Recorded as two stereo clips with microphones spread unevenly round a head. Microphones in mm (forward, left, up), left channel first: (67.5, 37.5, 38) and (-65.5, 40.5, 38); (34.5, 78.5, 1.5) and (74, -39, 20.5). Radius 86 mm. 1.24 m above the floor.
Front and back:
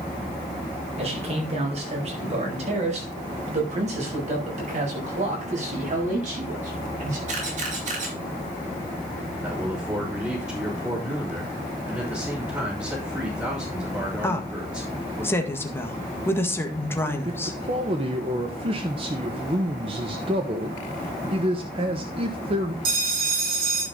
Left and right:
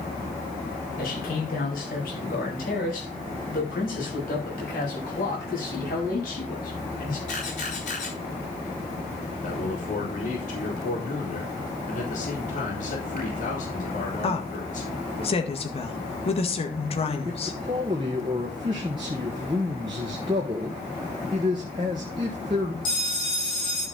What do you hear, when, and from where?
1.0 s a man speaking: 135° left, 4.5 m; by 7.2 s 150° left, 8 m
7.3 s a camera shutter: 150° left, 4.5 m
9.4 s a man speaking: 110° left, 4.5 m
14.2 s a woman speaking: 70° left, 1.8 m
17.2 s a man speaking: 135° right, 1.0 m
22.9 s a bell: 175° left, 3 m